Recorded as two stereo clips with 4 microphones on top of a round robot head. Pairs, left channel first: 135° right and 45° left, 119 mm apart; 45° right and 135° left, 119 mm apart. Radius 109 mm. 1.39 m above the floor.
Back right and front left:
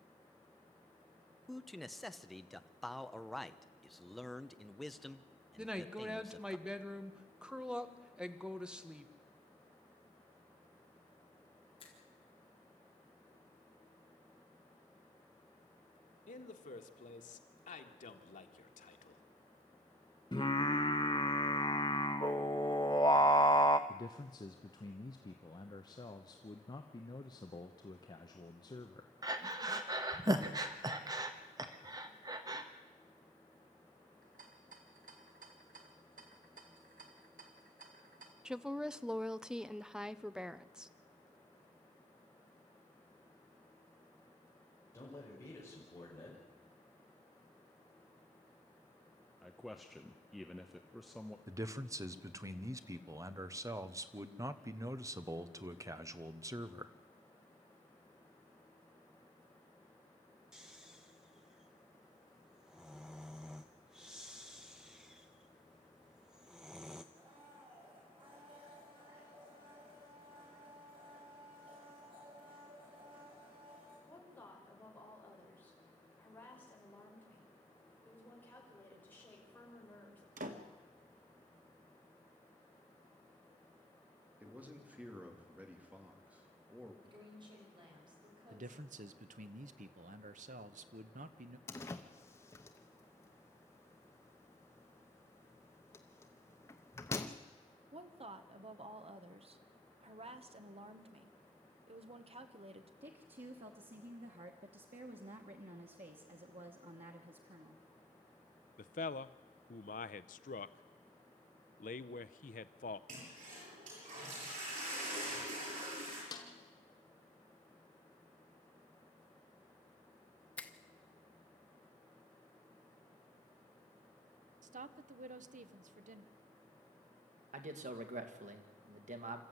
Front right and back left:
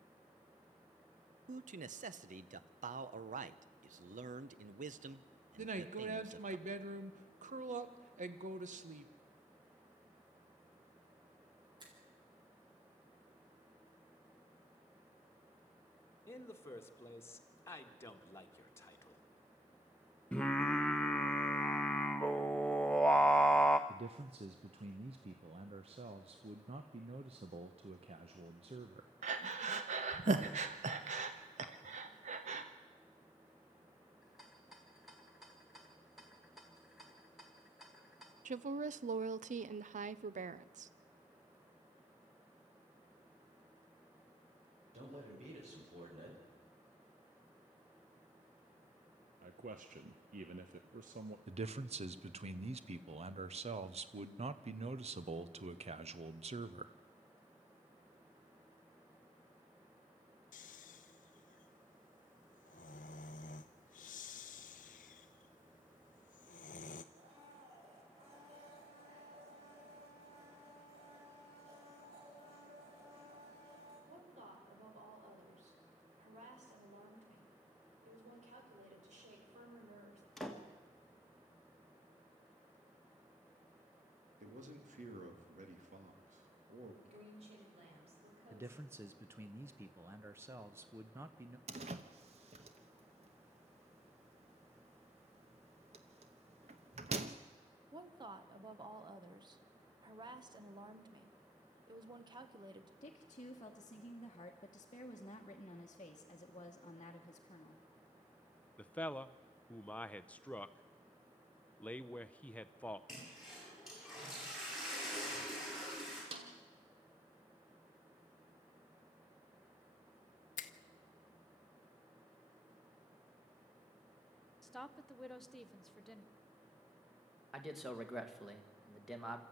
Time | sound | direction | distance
1.5 | a man speaking | 140° left | 0.9 m
5.6 | a woman speaking | 130° left | 1.4 m
11.8 | a finger snap | 175° right | 4 m
16.3 | a man speaking | 115° right | 1.6 m
20.3 | singing | 120° right | 0.5 m
23.9 | a man speaking | 170° left | 0.9 m
29.2 | breathing | 105° left | 1.3 m
34.2 | a rattle | 45° left | 1.8 m
38.5 | a woman speaking | 130° left | 0.7 m
44.9 | a man speaking | 160° left | 5 m
49.4 | a man speaking | 135° left | 0.8 m
51.5 | a man speaking | 110° left | 1.1 m
60.5 | snoring | 40° right | 0.5 m
67.1 | a blender | 90° left | 8.5 m
74.1 | a woman speaking | 150° left | 5.5 m
80.4 | a door slam | 40° left | 1.7 m
84.4 | a man speaking | 125° left | 3 m
87.0 | a woman speaking | 95° left | 6 m
88.5 | a man speaking | 60° left | 0.8 m
91.7 | a door slam | 160° left | 0.8 m
97.9 | a woman speaking | 80° left | 1.6 m
103.0 | a woman speaking | 10° left | 1.2 m
108.8 | a man speaking | 125° right | 0.5 m
113.1 | a toilet flushing | 45° left | 7.5 m
116.3 | a snare drum | 175° left | 1.9 m
120.6 | a finger snap | 55° right | 0.7 m
124.6 | a woman speaking | 40° left | 0.8 m
127.5 | a man speaking | 45° left | 2 m